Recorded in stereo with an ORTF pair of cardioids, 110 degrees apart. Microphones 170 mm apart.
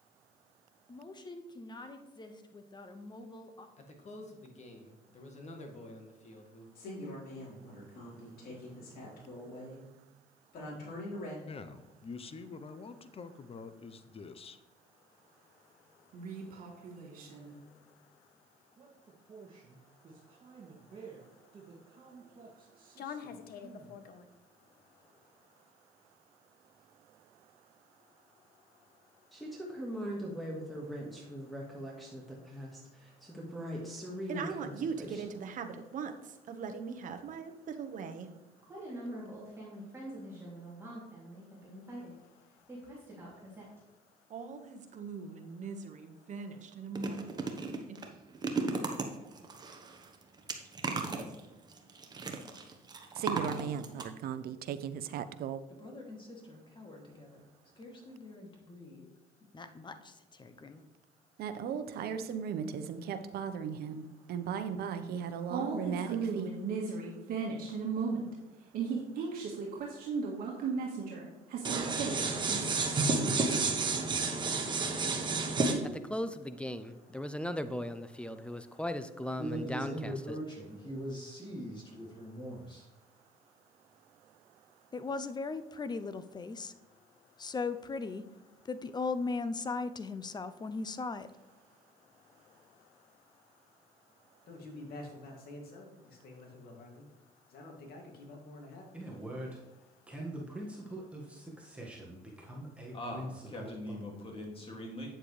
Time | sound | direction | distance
0.9 | a woman speaking | 25° left | 1.2 m
3.8 | a man speaking | 40° left | 1.8 m
6.8 | a woman speaking | 60° left | 4 m
11.5 | a man speaking | 35° left | 0.7 m
16.1 | a woman speaking | 55° right | 3.5 m
18.8 | a man speaking | 30° right | 2 m
23.0 | a woman speaking | 65° left | 1.1 m
29.3 | a woman speaking | straight ahead | 1.7 m
34.3 | a woman speaking | 50° right | 1.1 m
38.6 | a woman speaking | 15° right | 3 m
44.3 | a woman speaking | 45° right | 1.4 m
47.0 | chewing | 25° right | 1.2 m
53.1 | a woman speaking | 65° right | 0.7 m
55.7 | a woman speaking | 30° left | 2.5 m
59.5 | a woman speaking | 25° left | 0.8 m
61.4 | a woman speaking | 65° right | 1.0 m
65.5 | a woman speaking | 65° right | 1.6 m
71.7 | scissors | 30° right | 1.5 m
75.8 | a man speaking | 5° left | 0.6 m
79.4 | a man speaking | 30° left | 3.5 m
84.9 | a woman speaking | 25° left | 0.5 m
94.5 | a man speaking | 65° left | 2.5 m
98.9 | a man speaking | 5° right | 1.6 m
102.9 | a man speaking | 35° left | 2.5 m